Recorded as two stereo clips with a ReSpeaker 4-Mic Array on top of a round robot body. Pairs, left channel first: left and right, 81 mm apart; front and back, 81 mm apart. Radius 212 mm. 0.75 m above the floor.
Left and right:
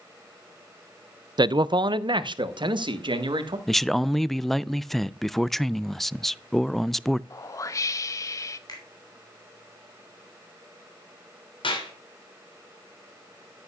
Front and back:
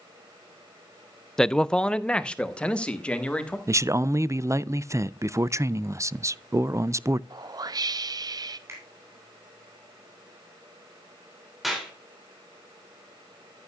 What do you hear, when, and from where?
1.4 s a man speaking: 80° right, 0.5 m; by 3.6 s 75° right, 1.6 m
3.7 s a man speaking: 175° left, 0.5 m
7.3 s a whoosh: 140° left, 0.5 m
8.7 s a finger snap: 125° left, 4.5 m
11.6 s a clap: 95° left, 3 m